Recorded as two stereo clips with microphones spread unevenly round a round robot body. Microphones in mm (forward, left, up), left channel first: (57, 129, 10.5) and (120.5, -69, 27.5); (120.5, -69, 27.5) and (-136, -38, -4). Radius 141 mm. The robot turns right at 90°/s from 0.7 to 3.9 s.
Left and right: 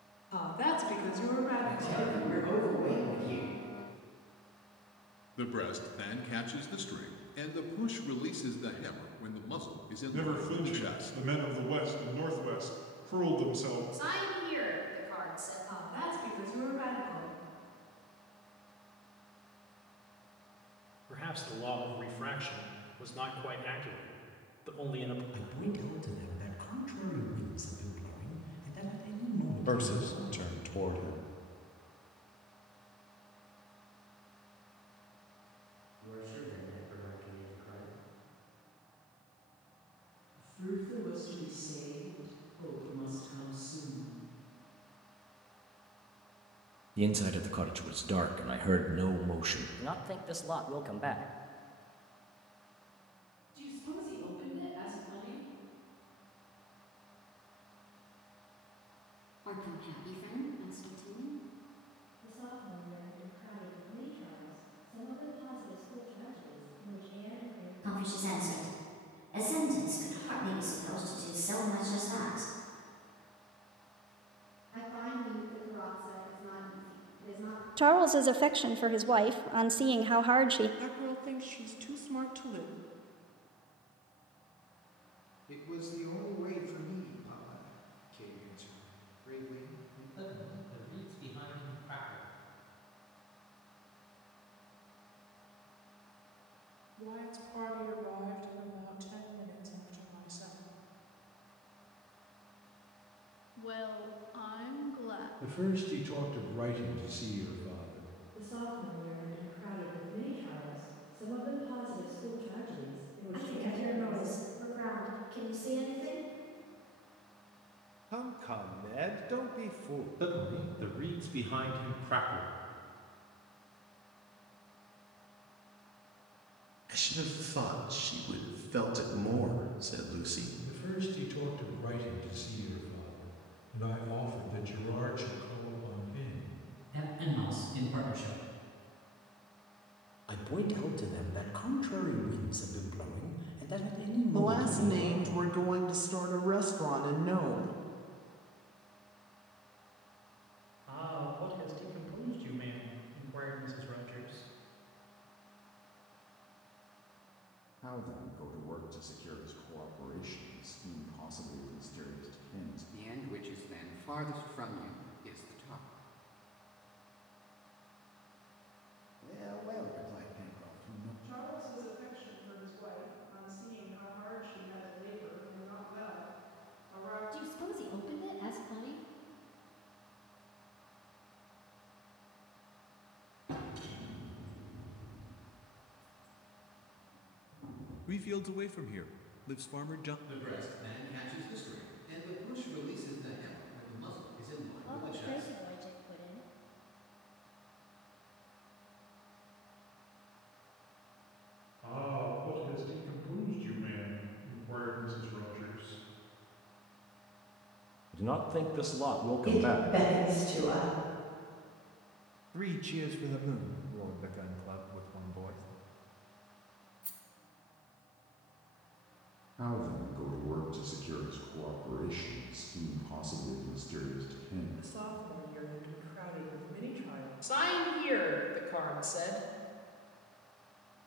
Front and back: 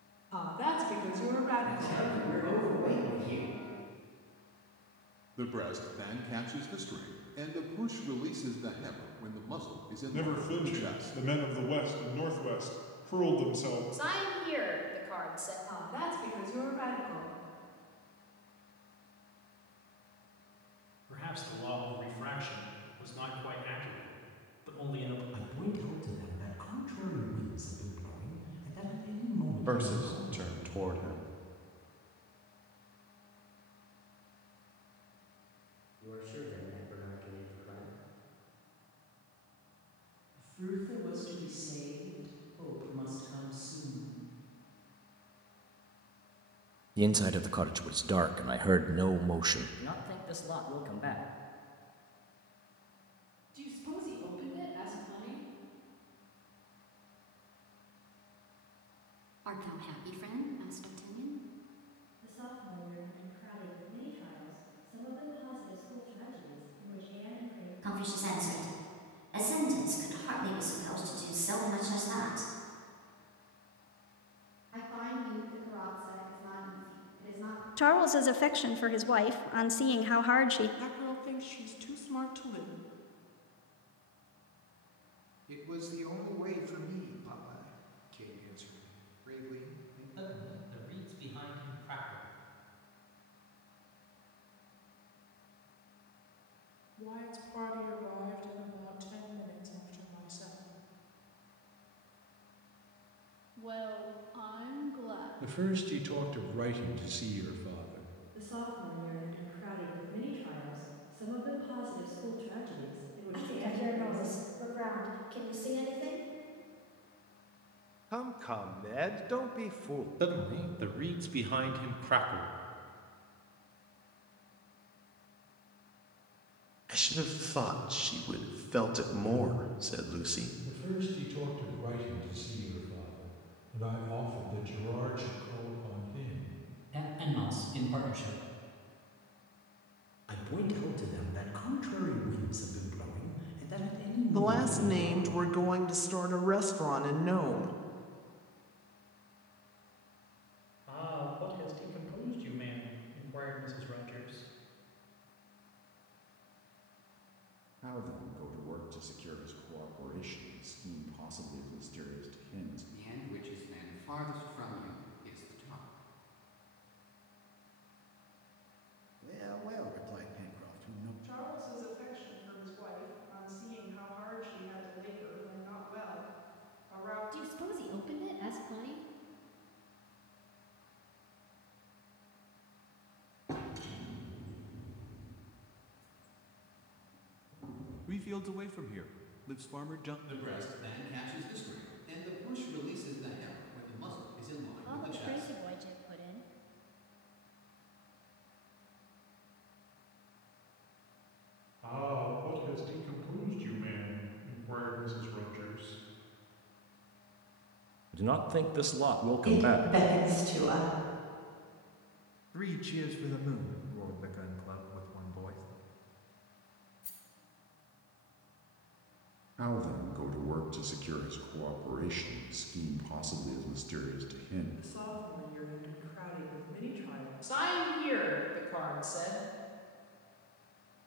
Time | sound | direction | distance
0.3 | a woman speaking | 65° left | 2 m
1.6 | a man speaking | 15° left | 6 m
5.4 | a man speaking | 100° left | 1.1 m
10.1 | a man speaking | 70° right | 1.8 m
13.9 | a woman speaking | 100° right | 3 m
15.7 | a woman speaking | 95° right | 4 m
21.1 | a man speaking | 20° left | 2 m
25.3 | a man speaking | 65° left | 3 m
29.7 | a man speaking | 100° left | 1.1 m
36.0 | a man speaking | 75° right | 3.5 m
40.4 | a woman speaking | 110° right | 5 m
47.0 | a man speaking | 130° right | 0.5 m
49.7 | a man speaking | 25° left | 1.0 m
53.5 | a woman speaking | 135° right | 3 m
59.5 | a woman speaking | 175° left | 1.6 m
62.2 | a woman speaking | 155° right | 4.5 m
67.8 | a woman speaking | 140° right | 5.5 m
74.7 | a woman speaking | 135° right | 5.5 m
77.8 | a woman speaking | 10° right | 0.5 m
80.8 | a woman speaking | 20° right | 1.5 m
85.5 | a man speaking | 165° left | 1.6 m
90.2 | a man speaking | 170° right | 4.5 m
97.0 | a woman speaking | 50° right | 3 m
103.6 | a woman speaking | 105° left | 1.2 m
105.4 | a man speaking | 155° right | 1.4 m
108.3 | a woman speaking | 155° right | 2.5 m
113.3 | a woman speaking | 115° right | 4.5 m
118.1 | a man speaking | 115° right | 0.8 m
120.2 | a man speaking | 135° right | 1.1 m
126.9 | a man speaking | 105° right | 1.2 m
130.7 | a man speaking | 100° left | 2 m
136.9 | a man speaking | 120° right | 4.5 m
140.3 | a man speaking | 45° left | 2 m
144.3 | a woman speaking | 115° right | 1.0 m
150.9 | a man speaking | 60° right | 3.5 m
157.8 | a man speaking | 155° left | 1.2 m
162.9 | a man speaking | 25° left | 1.7 m
169.2 | a man speaking | 165° right | 1.6 m
171.2 | a woman speaking | 135° right | 5 m
177.3 | a woman speaking | 150° left | 1.0 m
183.5 | a drawer | 110° right | 3.5 m
188.1 | a man speaking | 90° left | 0.5 m
190.3 | a man speaking | 125° right | 5 m
194.8 | a woman speaking | 160° left | 0.7 m
201.8 | a man speaking | 140° right | 5 m
208.1 | a man speaking | 165° right | 0.7 m
209.4 | a woman speaking | 155° right | 4.5 m
212.5 | a man speaking | 30° right | 1.4 m
217.0 | a rattle | 15° left | 2.5 m
219.6 | a man speaking | 145° right | 1.1 m
224.8 | a woman speaking | 35° right | 3.5 m
227.4 | a woman speaking | 60° left | 2.5 m